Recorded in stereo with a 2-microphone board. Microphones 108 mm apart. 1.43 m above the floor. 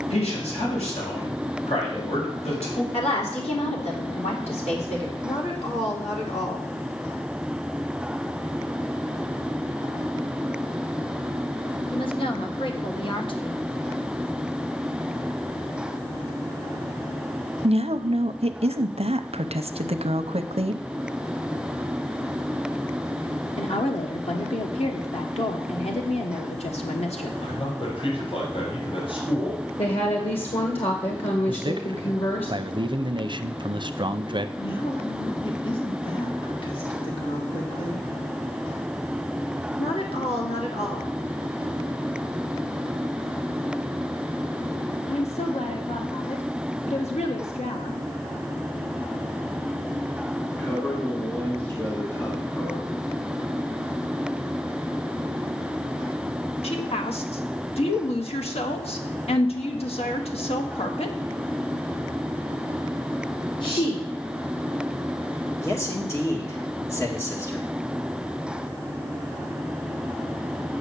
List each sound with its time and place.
0.1 s a man speaking: 75° left (ahead or behind), 6.5 m
2.9 s a woman speaking: 85° left, 3.5 m
5.2 s a woman speaking: 70° left (ahead or behind), 2.5 m
11.9 s a woman speaking: 50° left (ahead or behind), 1.3 m
17.6 s a woman speaking: 65° right (ahead or behind), 0.7 m
23.6 s a woman speaking: 70° left (ahead or behind), 1.1 m
27.4 s a man speaking: 60° left (ahead or behind), 7 m
29.8 s a woman speaking: 65° left (ahead or behind), 1.7 m
31.5 s a man speaking: 45° right (ahead or behind), 0.6 m
34.6 s a woman speaking: 50° left (ahead or behind), 3 m
39.8 s a woman speaking: 70° left (ahead or behind), 2.5 m
45.1 s a woman speaking: 75° left (ahead or behind), 1.2 m
50.6 s a man speaking: 15° left (ahead or behind), 3.5 m
56.6 s a woman speaking: 65° left (ahead or behind), 1.5 m
63.6 s a woman speaking: 55° left (ahead or behind), 4 m
65.6 s a man speaking: 25° left (ahead or behind), 2 m